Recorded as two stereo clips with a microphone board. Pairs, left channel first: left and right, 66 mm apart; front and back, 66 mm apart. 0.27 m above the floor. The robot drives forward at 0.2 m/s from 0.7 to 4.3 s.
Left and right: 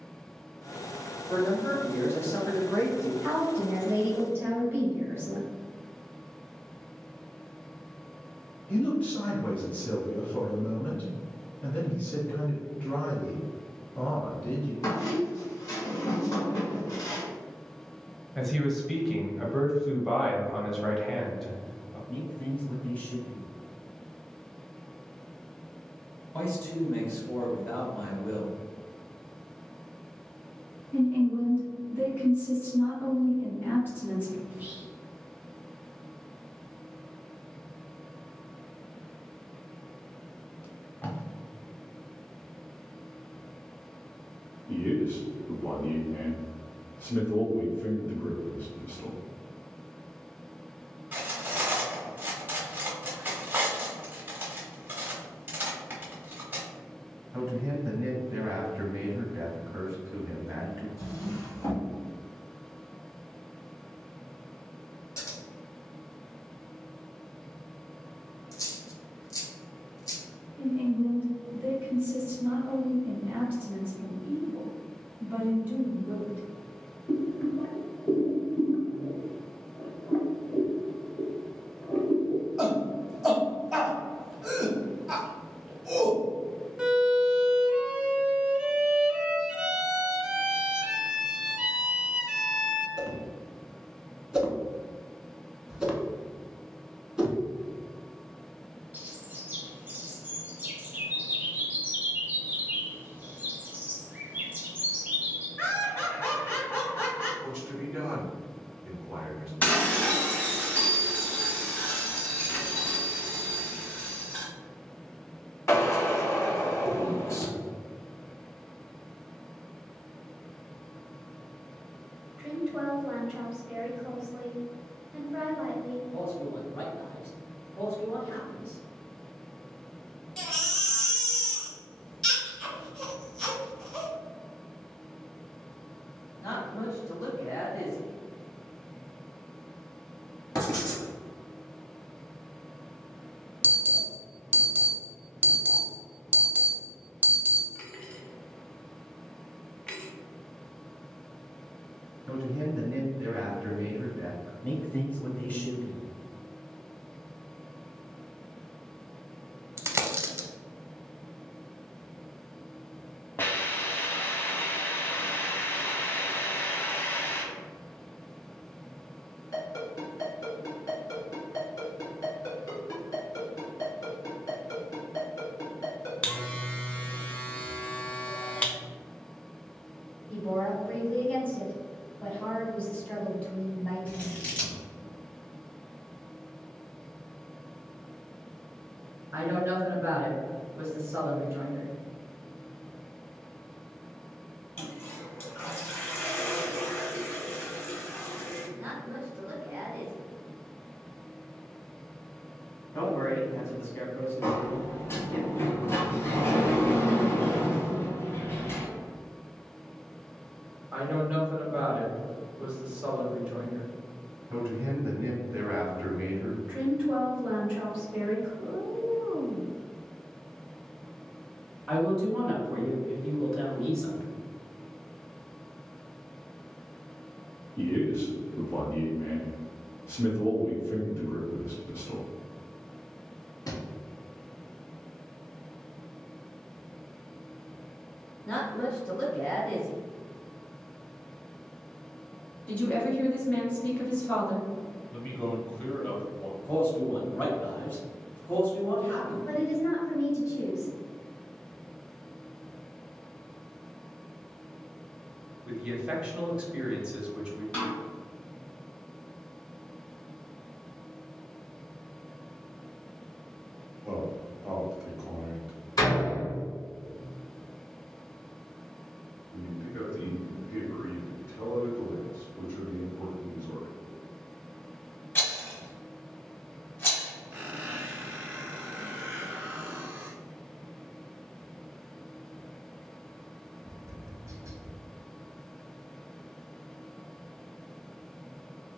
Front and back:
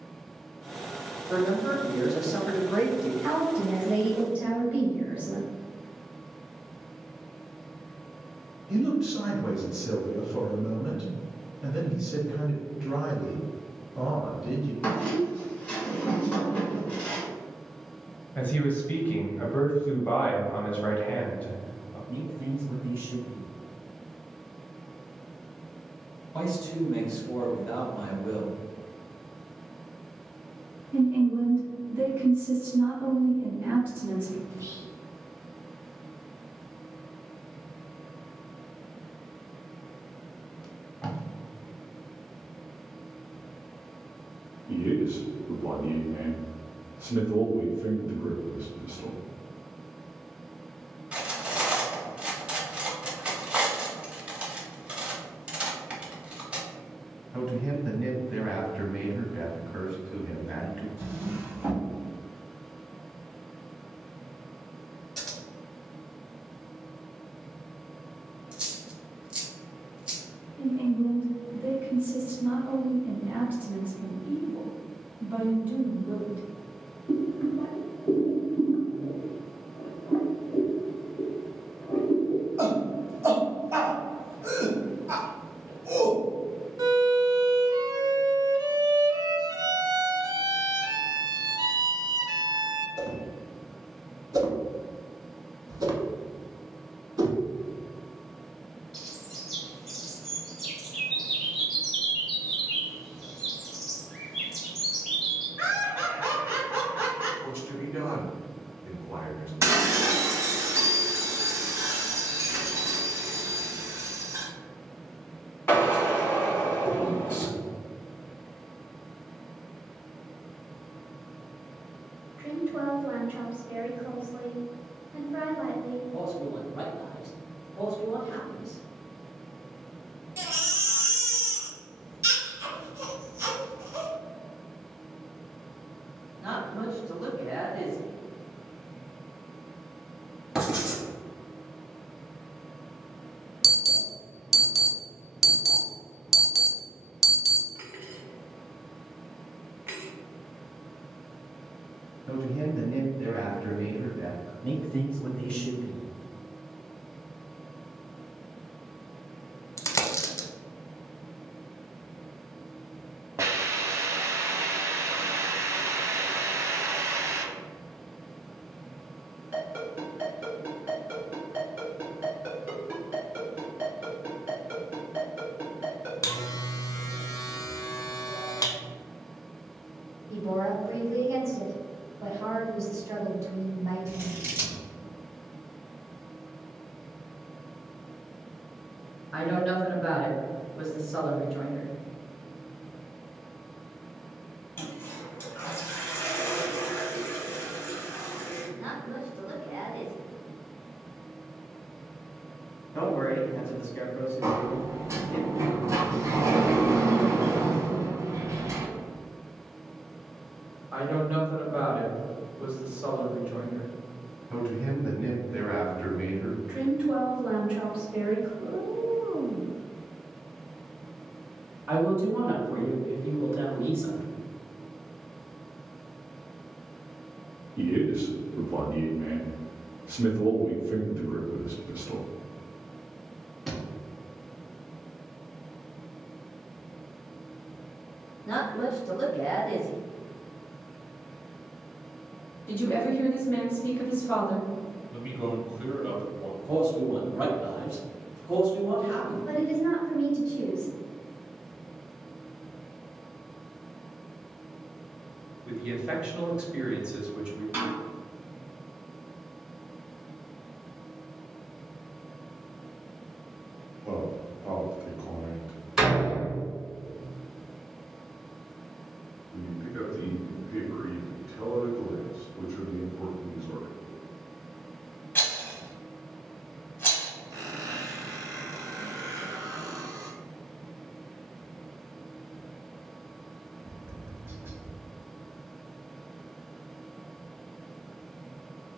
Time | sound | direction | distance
1.3 | a man speaking | 80° left | 1.4 m
3.2 | a woman speaking | 105° right | 1.5 m
8.7 | a man speaking | 110° left | 0.9 m
14.8 | a squeak | 70° left | 1.5 m
18.4 | a man speaking | 5° left | 1.0 m
22.1 | a man speaking | 150° left | 1.2 m
26.3 | a man speaking | 70° left | 1.3 m
30.9 | a woman speaking | 130° left | 1.3 m
34.5 | whispering | 155° right | 1.8 m
40.6 | tape being pulled | 70° left | 0.7 m
44.7 | a man speaking | 135° left | 1.3 m
51.1 | cutlery clinking | 120° right | 0.9 m
57.3 | a man speaking | 110° right | 1.8 m
61.0 | a drawer | 120° left | 1.8 m
65.2 | scissors | 85° left | 1.2 m
68.5 | a dropped coin | 105° left | 0.8 m
70.6 | a woman speaking | 135° right | 1.8 m
77.1 | boiling | 35° left | 0.7 m
82.6 | a shout | 175° right | 1.2 m
86.8 | a violin | 165° right | 0.5 m
93.0 | a whoosh | 170° right | 0.7 m
98.9 | a bird | 80° right | 0.8 m
105.6 | laughter | 130° left | 1.8 m
107.4 | a man speaking | 160° right | 1.3 m
109.6 | dishes clattering | 150° left | 1.1 m
115.7 | a drill | 55° left | 1.0 m
122.4 | a woman speaking | 165° right | 1.0 m
126.1 | a man speaking | 90° left | 1.1 m
130.4 | a baby crying | 170° left | 1.1 m
136.4 | a woman speaking | 100° left | 1.8 m
140.6 | writing | 100° left | 1.8 m
143.6 | an alarm | 100° right | 0.6 m
147.8 | cutlery clinking | 160° left | 0.7 m
152.3 | a man speaking | 155° right | 1.9 m
154.6 | a man speaking | 55° left | 1.0 m
159.8 | a dropped coin | 40° right | 0.5 m
163.4 | a hiss | 145° left | 0.5 m
169.5 | a ringtone | 120° left | 1.8 m
176.2 | a buzzer | 20° left | 0.5 m
180.3 | a woman speaking | 155° left | 1.6 m
184.1 | scissors | 150° left | 1.2 m
189.3 | a woman speaking | 95° right | 1.7 m
194.8 | a toilet flushing | 40° left | 0.9 m
198.8 | a woman speaking | 135° right | 1.6 m
202.9 | a man speaking | 50° left | 1.6 m
204.4 | a sliding door | 140° left | 0.8 m
210.9 | a woman speaking | 140° right | 1.3 m
214.5 | a man speaking | 100° right | 1.5 m
216.7 | a woman speaking | 135° right | 1.3 m
218.6 | a cat meowing | 155° right | 0.6 m
221.9 | a woman speaking | 175° left | 1.5 m
227.8 | a man speaking | 130° left | 1.4 m
233.7 | a thud | 85° left | 0.8 m
238.4 | a woman speaking | 65° left | 1.1 m
242.7 | a woman speaking | 40° left | 1.8 m
245.1 | a man speaking | 125° left | 1.0 m
246.6 | a man speaking | 120° left | 1.5 m
249.4 | a woman speaking | 75° left | 1.9 m
255.7 | a man speaking | 135° right | 0.9 m
257.7 | a snare drum | 150° left | 1.9 m
264.1 | a man speaking | 155° right | 0.9 m
266.0 | a door slam | 95° left | 1.7 m
269.5 | a man speaking | 90° left | 1.4 m
275.4 | a rattle | 45° left | 1.0 m
277.5 | a squeak | 155° right | 1.2 m
283.8 | tapping | 125° right | 0.6 m